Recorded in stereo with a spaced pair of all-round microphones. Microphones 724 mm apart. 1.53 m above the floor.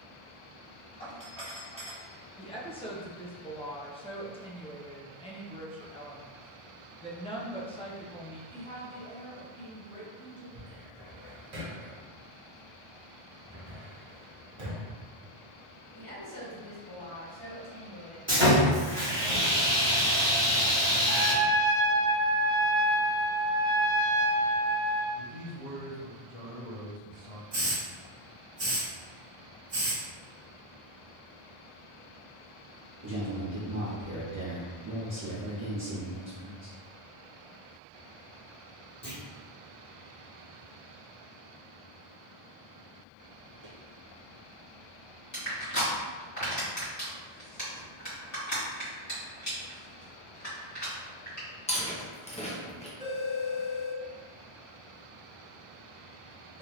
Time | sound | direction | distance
1.0 | a doorbell | 65° left (ahead or behind) | 1.5 m
2.4 | a woman speaking | 10° left (ahead or behind) | 0.5 m
8.5 | a woman speaking | 50° left (ahead or behind) | 1.8 m
10.5 | a cupboard door | 50° right (ahead or behind) | 0.9 m
15.9 | a woman speaking | 40° left (ahead or behind) | 1.6 m
18.3 | sawing | 15° right (ahead or behind) | 1.4 m
21.1 | a trumpet | 25° left (ahead or behind) | 1.5 m
25.1 | a man speaking | 60° left (ahead or behind) | 1.0 m
27.5 | a hiss | 50° right (ahead or behind) | 1.2 m
33.0 | a man speaking | 45° right (ahead or behind) | 1.3 m
39.0 | a clunk | 15° left (ahead or behind) | 1.5 m
43.6 | footsteps | 25° right (ahead or behind) | 1.7 m
45.3 | crushing | 25° left (ahead or behind) | 1.8 m
51.7 | chewing | 10° left (ahead or behind) | 0.6 m
53.0 | a phone ringing | 50° left (ahead or behind) | 1.8 m